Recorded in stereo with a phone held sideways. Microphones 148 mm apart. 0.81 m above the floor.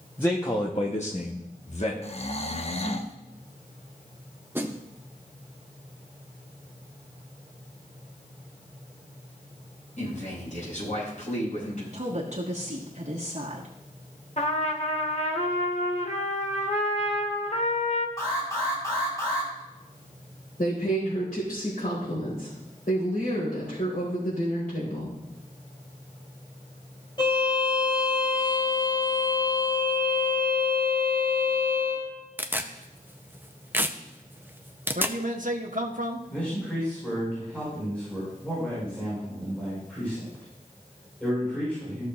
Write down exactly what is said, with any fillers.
They call it by this name, vent. In vain did his wife plead with him to... Talbot took a seat at his side. They paid her tipsy compliments. They leered at her over the dinner table. Where do you men say you come from? Mission priests were to help in this work more by example than by precept. They were to preach for the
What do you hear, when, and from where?
0.2 s a man speaking: 15° left (ahead or behind), 1.0 m; by 1.9 s 50° left (ahead or behind), 1.3 m
2.0 s snoring: 45° left (ahead or behind), 0.6 m
4.5 s a snare drum: 15° right (ahead or behind), 1.0 m
10.0 s a man speaking: 55° left (ahead or behind), 5.5 m
11.9 s a woman speaking: 50° right (ahead or behind), 1.3 m
14.4 s a trumpet: 50° left (ahead or behind), 1.1 m
18.2 s an alarm: 25° left (ahead or behind), 3 m
20.6 s a woman speaking: 70° left (ahead or behind), 3.5 m
27.2 s a violin: 35° left (ahead or behind), 3 m
32.4 s tearing paper: 15° right (ahead or behind), 0.6 m
35.0 s a man speaking: 60° right (ahead or behind), 1.1 m
36.3 s a man speaking: 10° left (ahead or behind), 5.5 m